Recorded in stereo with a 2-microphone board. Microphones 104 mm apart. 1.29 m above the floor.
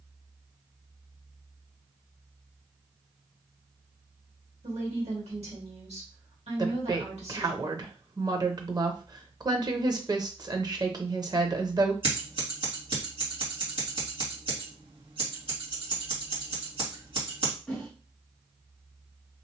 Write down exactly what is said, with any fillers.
The lady then continues, "I The know that big our decision..." coward, muttered Bluff, clenching his fists and shaking his head as though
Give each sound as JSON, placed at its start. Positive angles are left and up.
{"t": 4.6, "sound": "a woman speaking", "side_deg": -80, "distance_m": 1.9}
{"t": 6.6, "sound": "a woman speaking", "side_deg": -40, "distance_m": 0.7}
{"t": 12.0, "sound": "scissors", "side_deg": -55, "distance_m": 1.9}
{"t": 17.7, "sound": "a whoosh", "side_deg": 0, "distance_m": 2.0}